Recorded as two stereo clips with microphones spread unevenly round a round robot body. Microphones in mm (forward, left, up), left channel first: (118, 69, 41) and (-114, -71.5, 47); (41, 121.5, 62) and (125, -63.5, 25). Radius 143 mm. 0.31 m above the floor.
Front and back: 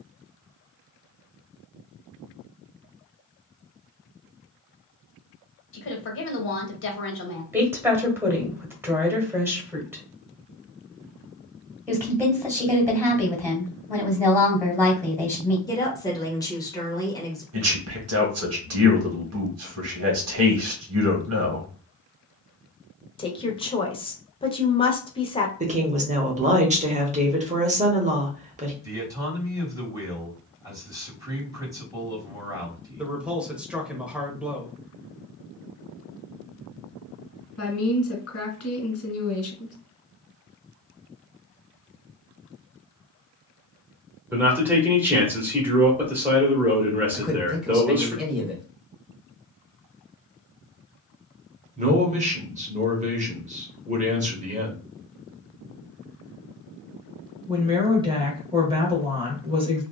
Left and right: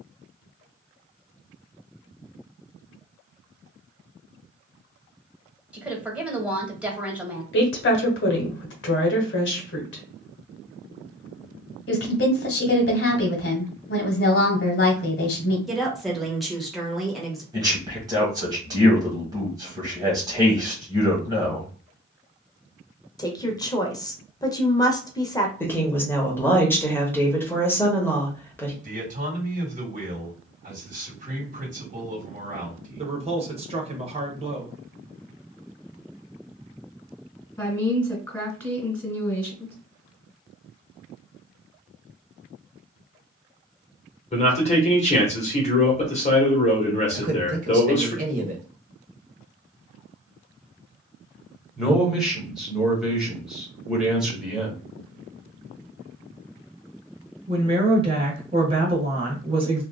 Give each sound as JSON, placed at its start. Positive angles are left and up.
{"t": 5.7, "sound": "a woman speaking", "azimuth_deg": 10, "distance_m": 1.3}
{"t": 7.5, "sound": "a woman speaking", "azimuth_deg": 130, "distance_m": 1.2}
{"t": 11.9, "sound": "a woman speaking", "azimuth_deg": 130, "distance_m": 1.4}
{"t": 15.7, "sound": "a woman speaking", "azimuth_deg": -10, "distance_m": 1.2}
{"t": 17.5, "sound": "a man speaking", "azimuth_deg": -130, "distance_m": 1.5}
{"t": 23.2, "sound": "a woman speaking", "azimuth_deg": 45, "distance_m": 0.9}
{"t": 25.6, "sound": "a woman speaking", "azimuth_deg": -155, "distance_m": 0.9}
{"t": 28.8, "sound": "a man speaking", "azimuth_deg": -75, "distance_m": 2.0}
{"t": 33.0, "sound": "a man speaking", "azimuth_deg": -65, "distance_m": 1.1}
{"t": 37.6, "sound": "a woman speaking", "azimuth_deg": 35, "distance_m": 1.9}
{"t": 44.3, "sound": "a man speaking", "azimuth_deg": 135, "distance_m": 1.4}
{"t": 47.1, "sound": "a man speaking", "azimuth_deg": -60, "distance_m": 1.3}
{"t": 51.8, "sound": "a man speaking", "azimuth_deg": -125, "distance_m": 1.0}
{"t": 57.5, "sound": "a woman speaking", "azimuth_deg": -85, "distance_m": 1.4}